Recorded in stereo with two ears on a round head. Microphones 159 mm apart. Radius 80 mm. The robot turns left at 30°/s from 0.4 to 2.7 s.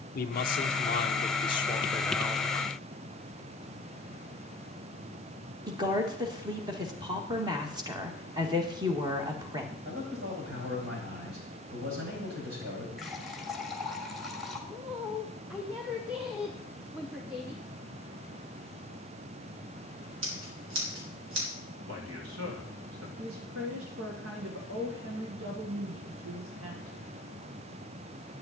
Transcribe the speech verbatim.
We mustn't mind if we swap her now. He guards the sleep of his pauper master as if he were a prince. I looked with all the power of my eyes, but was unable to discover it. Oh, I never did, whimpered Davy. My dear sir, he is praised for a kind of O. Henry W. Hughes hat.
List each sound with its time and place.
0.1 s a man speaking: 65° left, 1.0 m; by 2.5 s straight ahead, 1.0 m
5.7 s a woman speaking: 25° right (ahead or behind), 2 m
9.8 s a man speaking: 65° right (ahead or behind), 8 m
13.0 s a running tap: centre (ahead or behind), 1.9 m
14.7 s a woman speaking: 5° right (ahead or behind), 1.1 m
20.2 s scissors: 80° right, 3.5 m
21.9 s a man speaking: 80° right, 3 m
23.2 s a woman speaking: 80° right, 2.0 m